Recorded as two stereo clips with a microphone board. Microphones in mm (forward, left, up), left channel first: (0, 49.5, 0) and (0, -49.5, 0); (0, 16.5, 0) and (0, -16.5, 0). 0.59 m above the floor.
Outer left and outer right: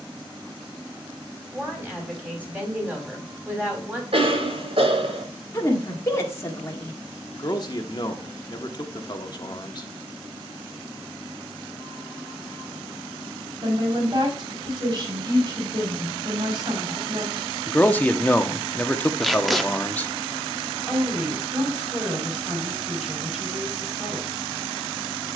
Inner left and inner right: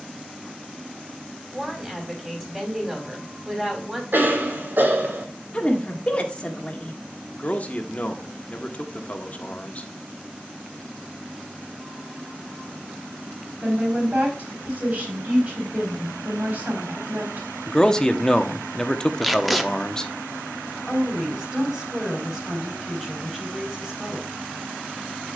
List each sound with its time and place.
1.5 s a woman speaking: 15° right (ahead or behind), 4.5 m
4.1 s a cough: 75° right (ahead or behind), 2.5 m
5.5 s a woman speaking: 30° left (ahead or behind), 1.6 m
7.3 s a man speaking: 45° left (ahead or behind), 1.0 m
13.6 s a woman speaking: 50° right (ahead or behind), 3.5 m
17.7 s a man speaking: 15° left (ahead or behind), 0.7 m
19.2 s tape being pulled: centre (ahead or behind), 0.7 m
20.9 s a woman speaking: 5° right (ahead or behind), 4 m